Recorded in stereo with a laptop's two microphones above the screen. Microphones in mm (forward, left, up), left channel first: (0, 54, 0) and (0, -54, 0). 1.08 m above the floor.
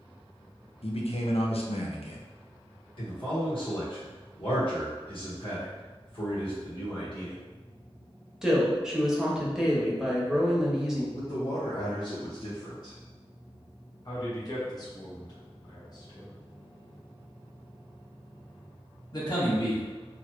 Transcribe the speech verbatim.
He became an honest man again. In the following selection, larger is emphatic, for it is the new idea. Still, she was haunted daily by a growing uneasiness. With the water adders, it was different. How did he get this wound? I asked him. The cunning bee.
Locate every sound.
0.8 s a man speaking: 75° left (ahead or behind), 0.5 m
3.0 s a man speaking: 55° left (ahead or behind), 1.4 m
8.4 s a woman speaking: 5° right (ahead or behind), 1.0 m
11.1 s a man speaking: 45° left (ahead or behind), 0.7 m
14.1 s a man speaking: 40° left (ahead or behind), 1.0 m
19.1 s a man speaking: 40° left (ahead or behind), 1.6 m